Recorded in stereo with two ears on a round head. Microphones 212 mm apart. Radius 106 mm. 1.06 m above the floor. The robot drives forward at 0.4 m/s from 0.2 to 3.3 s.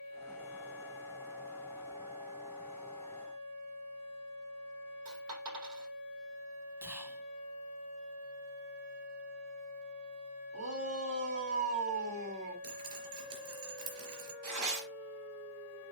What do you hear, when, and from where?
5.0 s a dropped coin: 80° right, 6 m
6.8 s whispering: 10° right (ahead or behind), 0.8 m
10.5 s a shout: 60° right (ahead or behind), 4.5 m
12.6 s dripping: 70° right (ahead or behind), 4 m
14.4 s tearing paper: 75° right (ahead or behind), 4 m